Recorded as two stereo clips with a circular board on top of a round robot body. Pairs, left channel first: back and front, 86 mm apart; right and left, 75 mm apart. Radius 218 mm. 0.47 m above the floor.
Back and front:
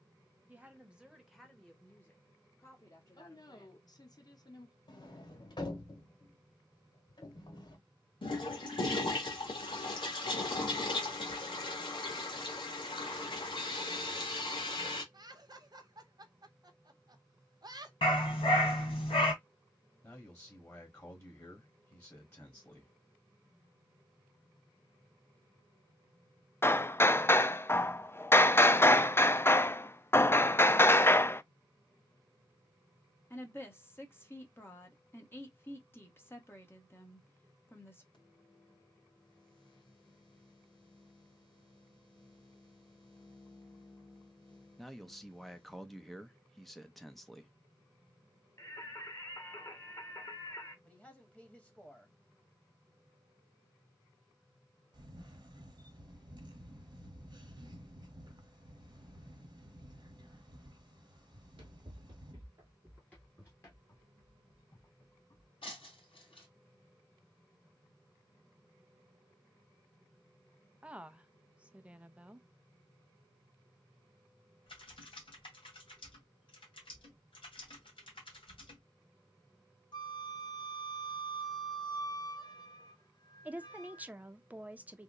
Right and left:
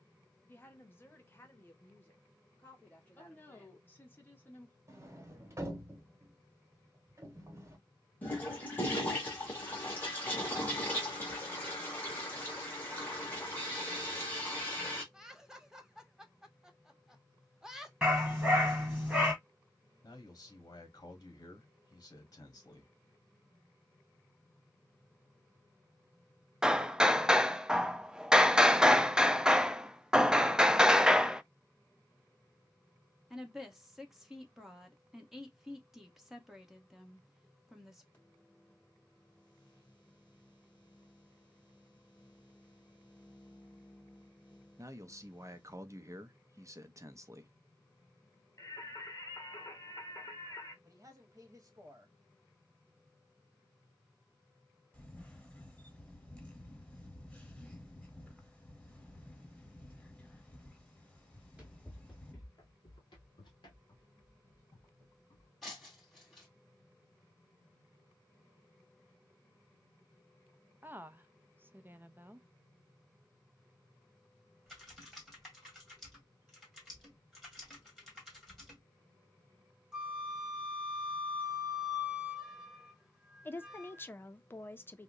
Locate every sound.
0.5 s a woman speaking: 50° right, 1.4 m; by 3.8 s 160° right, 1.8 m
3.2 s a woman speaking: 150° right, 1.4 m
4.9 s a sliding door: 145° left, 1.0 m
8.2 s a toilet flushing: 155° right, 0.8 m
15.1 s laughter: 10° left, 1.3 m
18.0 s a dog barking: 175° left, 1.7 m
20.0 s a man speaking: 130° right, 1.5 m
26.6 s hammering: 160° left, 0.6 m
33.3 s a woman speaking: 170° left, 1.4 m
38.1 s a microwave: 160° right, 2 m
44.8 s a man speaking: 90° left, 0.8 m
48.6 s singing: 135° right, 1.2 m
50.9 s a man speaking: 105° left, 1.5 m
54.9 s a camera shutter: 15° right, 1.3 m
61.3 s running footsteps: 20° left, 0.9 m; by 65.5 s 135° right, 1.9 m
65.6 s breaking glass: 175° right, 2 m
70.8 s a woman speaking: 60° left, 0.7 m
74.7 s typing on a keyboard: straight behind, 1.8 m
79.9 s a flute: 170° left, 1.1 m
83.5 s a woman speaking: 55° right, 0.8 m